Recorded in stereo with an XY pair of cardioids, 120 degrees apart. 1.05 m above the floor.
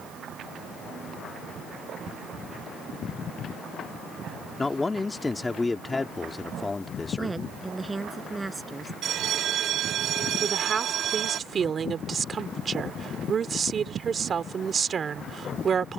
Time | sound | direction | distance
4.6 | a man speaking | 20° left | ?
7.2 | a woman speaking | 15° right | ?
9.0 | a bell | 55° right | ?
10.4 | a woman speaking | 35° right | ?